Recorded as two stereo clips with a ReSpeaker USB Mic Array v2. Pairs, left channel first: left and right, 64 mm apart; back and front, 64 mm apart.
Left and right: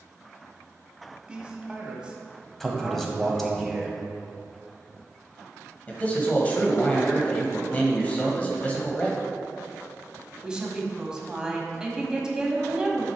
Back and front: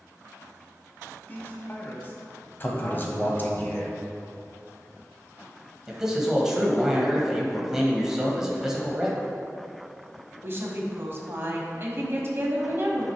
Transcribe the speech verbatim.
Comfort is wanting care. If this is all true, why on earth are you proclaiming yourself as a physical rebel? We shall be close by and can get together whenever.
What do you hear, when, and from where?
1.3 s a man speaking: 155° right, 1.3 m
2.6 s a man speaking: 175° left, 1.3 m
5.9 s a man speaking: 70° left, 1.5 m
10.4 s a woman speaking: 20° right, 1.4 m